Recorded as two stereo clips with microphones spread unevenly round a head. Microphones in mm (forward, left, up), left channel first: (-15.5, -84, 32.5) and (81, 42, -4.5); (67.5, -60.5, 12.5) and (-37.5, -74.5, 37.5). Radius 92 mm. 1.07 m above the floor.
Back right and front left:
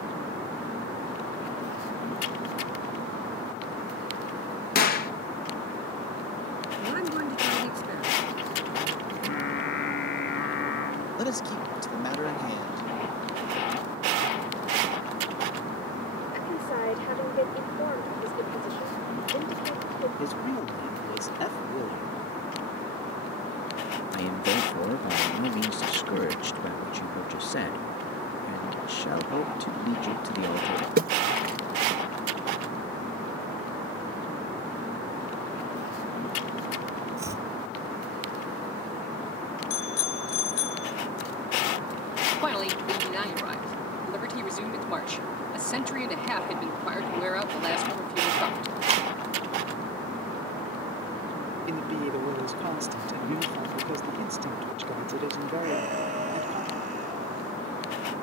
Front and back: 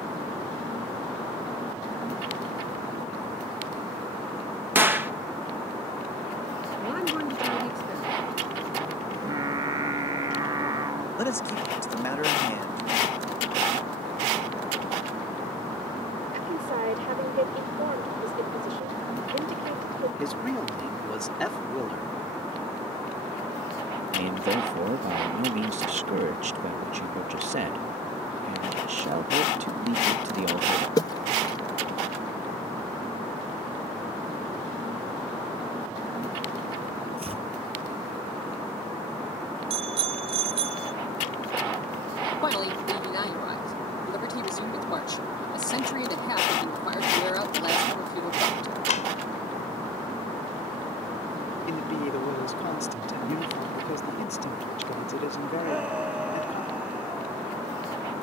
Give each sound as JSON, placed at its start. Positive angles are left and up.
{"t": 4.8, "sound": "a gunshot", "azimuth_deg": -95}
{"t": 6.8, "sound": "a woman speaking", "azimuth_deg": 100}
{"t": 9.1, "sound": "singing", "azimuth_deg": -120}
{"t": 11.2, "sound": "a man speaking", "azimuth_deg": -60}
{"t": 16.3, "sound": "a woman speaking", "azimuth_deg": -175}
{"t": 20.2, "sound": "a man speaking", "azimuth_deg": -75}
{"t": 24.1, "sound": "a man speaking", "azimuth_deg": -165}
{"t": 31.0, "sound": "a splash", "azimuth_deg": 60}
{"t": 37.2, "sound": "chopping", "azimuth_deg": 130}
{"t": 39.7, "sound": "a bicycle bell", "azimuth_deg": -145}
{"t": 42.4, "sound": "a man speaking", "azimuth_deg": -40}
{"t": 48.9, "sound": "a clap", "azimuth_deg": 5}
{"t": 51.7, "sound": "a man speaking", "azimuth_deg": 5}
{"t": 55.6, "sound": "a shout", "azimuth_deg": 105}